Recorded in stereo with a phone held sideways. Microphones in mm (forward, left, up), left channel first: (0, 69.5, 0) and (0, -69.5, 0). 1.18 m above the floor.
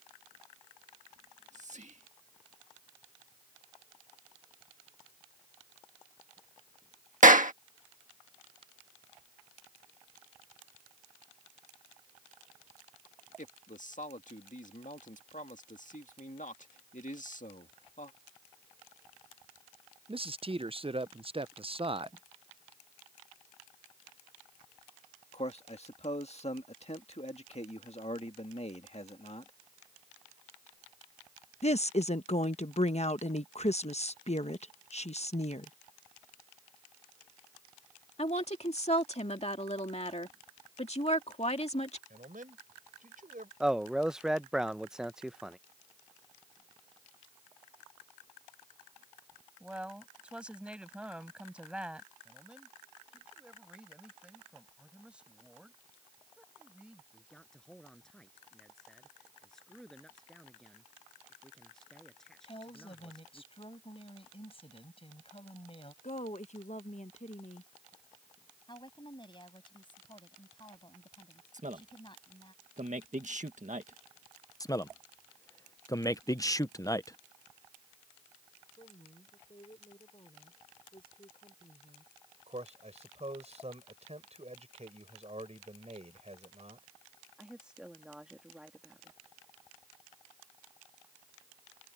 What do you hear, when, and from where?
1.2 s whispering: 60° right (ahead or behind)
7.2 s a clap: 70° right (ahead or behind)
13.4 s a man speaking: 65° left (ahead or behind)
20.1 s a man speaking: 40° right (ahead or behind)
25.3 s a man speaking: 50° left (ahead or behind)
31.6 s a woman speaking: 50° left (ahead or behind)
38.2 s a woman speaking: 50° left (ahead or behind)
42.1 s a man speaking: 80° right
43.6 s a man speaking: 5° right (ahead or behind)
49.6 s a woman speaking: 5° right (ahead or behind)
52.2 s a man speaking: 5° right (ahead or behind)
57.1 s a man speaking: 5° left (ahead or behind)
62.4 s a woman speaking: 45° left (ahead or behind)
66.0 s a woman speaking: 55° left (ahead or behind)
68.7 s a woman speaking: 35° left (ahead or behind)
71.5 s a man speaking: 65° right (ahead or behind)
74.6 s a man speaking: 25° left (ahead or behind)
78.8 s a woman speaking: 40° left (ahead or behind)
82.5 s a man speaking: 50° right (ahead or behind)
87.4 s a woman speaking: 5° right (ahead or behind)